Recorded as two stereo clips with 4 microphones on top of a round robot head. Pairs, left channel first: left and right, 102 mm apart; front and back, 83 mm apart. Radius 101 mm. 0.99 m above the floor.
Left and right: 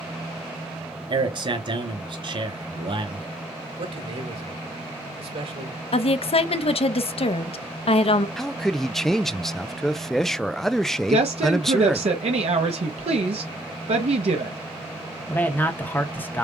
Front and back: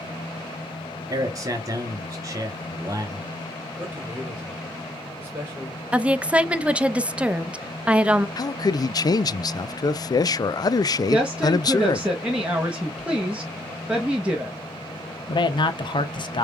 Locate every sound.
1.1 s a man speaking: 125° right, 2.5 m
3.8 s a man speaking: 110° right, 2.5 m
5.9 s a woman speaking: 105° left, 0.8 m
8.4 s a man speaking: 5° left, 0.5 m
11.1 s a woman speaking: 100° right, 1.0 m
15.3 s a man speaking: 20° left, 1.2 m